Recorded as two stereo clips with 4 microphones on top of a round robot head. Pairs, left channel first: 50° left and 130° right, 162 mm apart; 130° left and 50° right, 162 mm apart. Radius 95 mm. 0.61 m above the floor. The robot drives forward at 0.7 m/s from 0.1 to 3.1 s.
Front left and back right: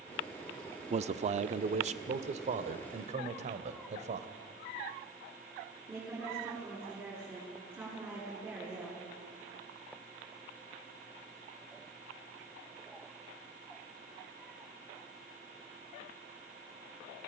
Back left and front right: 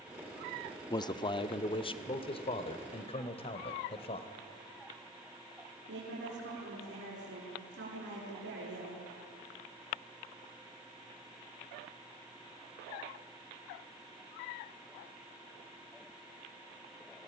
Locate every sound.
0.9 s a man speaking: 170° right, 0.9 m; by 4.3 s 175° right, 2.5 m
5.9 s a woman speaking: 55° right, 8.5 m